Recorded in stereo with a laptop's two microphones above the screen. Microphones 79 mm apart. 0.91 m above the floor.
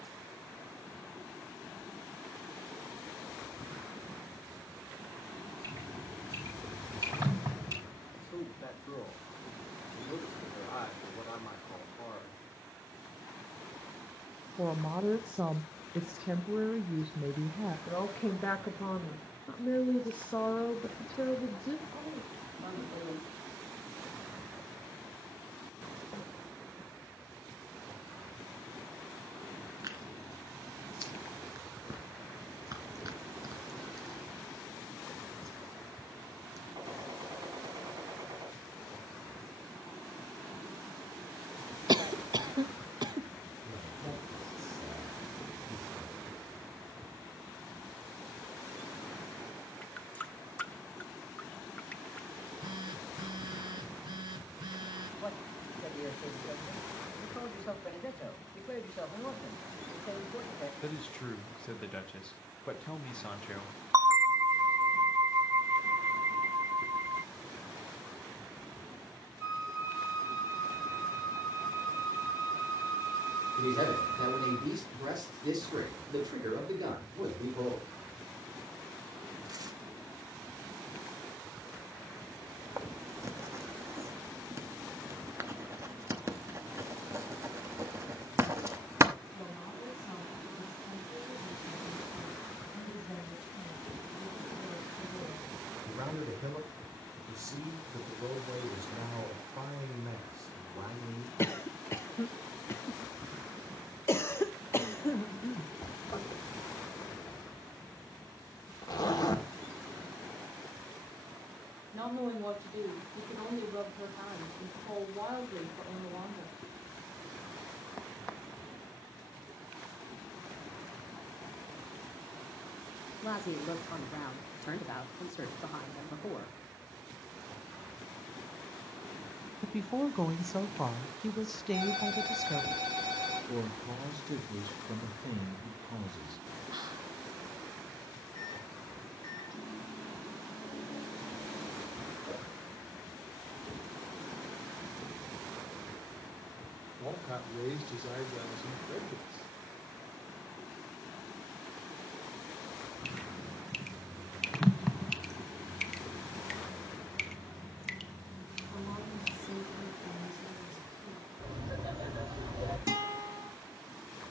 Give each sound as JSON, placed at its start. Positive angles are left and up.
{"t": 5.6, "sound": "dripping", "side_deg": -50, "distance_m": 7.5}
{"t": 8.1, "sound": "a man speaking", "side_deg": 35, "distance_m": 1.9}
{"t": 14.6, "sound": "a woman speaking", "side_deg": -15, "distance_m": 0.5}
{"t": 17.9, "sound": "a woman speaking", "side_deg": 20, "distance_m": 0.6}
{"t": 21.9, "sound": "a woman speaking", "side_deg": -80, "distance_m": 4.0}
{"t": 26.1, "sound": "a snare drum", "side_deg": 60, "distance_m": 1.9}
{"t": 29.8, "sound": "tearing paper", "side_deg": -50, "distance_m": 1.7}
{"t": 36.8, "sound": "a gunshot", "side_deg": -55, "distance_m": 2.5}
{"t": 41.9, "sound": "a cough", "side_deg": -60, "distance_m": 0.5}
{"t": 43.6, "sound": "a man speaking", "side_deg": -40, "distance_m": 4.5}
{"t": 49.8, "sound": "a running tap", "side_deg": 20, "distance_m": 0.7}
{"t": 52.3, "sound": "a phone buzzing", "side_deg": -70, "distance_m": 0.8}
{"t": 55.2, "sound": "a man speaking", "side_deg": 15, "distance_m": 1.9}
{"t": 60.8, "sound": "a man speaking", "side_deg": 15, "distance_m": 0.8}
{"t": 63.9, "sound": "a bell", "side_deg": -40, "distance_m": 0.6}
{"t": 69.4, "sound": "a flute", "side_deg": -30, "distance_m": 3.5}
{"t": 73.6, "sound": "a man speaking", "side_deg": -60, "distance_m": 3.5}
{"t": 79.5, "sound": "tearing paper", "side_deg": -55, "distance_m": 1.2}
{"t": 82.8, "sound": "writing", "side_deg": -35, "distance_m": 0.8}
{"t": 89.3, "sound": "a woman speaking", "side_deg": -10, "distance_m": 6.0}
{"t": 95.8, "sound": "a man speaking", "side_deg": -45, "distance_m": 3.0}
{"t": 101.4, "sound": "a cough", "side_deg": 30, "distance_m": 0.5}
{"t": 105.8, "sound": "a zipper", "side_deg": 50, "distance_m": 1.4}
{"t": 111.9, "sound": "a woman speaking", "side_deg": -40, "distance_m": 2.5}
{"t": 118.0, "sound": "a crack", "side_deg": 15, "distance_m": 1.2}
{"t": 123.2, "sound": "a woman speaking", "side_deg": 40, "distance_m": 1.2}
{"t": 129.6, "sound": "a woman speaking", "side_deg": 5, "distance_m": 0.6}
{"t": 131.7, "sound": "a ringtone", "side_deg": -80, "distance_m": 3.5}
{"t": 133.5, "sound": "a man speaking", "side_deg": -55, "distance_m": 1.2}
{"t": 136.7, "sound": "whispering", "side_deg": -60, "distance_m": 0.6}
{"t": 138.3, "sound": "a microwave", "side_deg": 50, "distance_m": 1.5}
{"t": 142.2, "sound": "a whoosh", "side_deg": -5, "distance_m": 5.0}
{"t": 147.0, "sound": "a man speaking", "side_deg": -15, "distance_m": 3.0}
{"t": 153.1, "sound": "dripping", "side_deg": 10, "distance_m": 0.7}
{"t": 158.7, "sound": "a woman speaking", "side_deg": -50, "distance_m": 7.5}
{"t": 161.4, "sound": "laughter", "side_deg": -70, "distance_m": 2.5}
{"t": 162.9, "sound": "a guitar", "side_deg": -50, "distance_m": 2.5}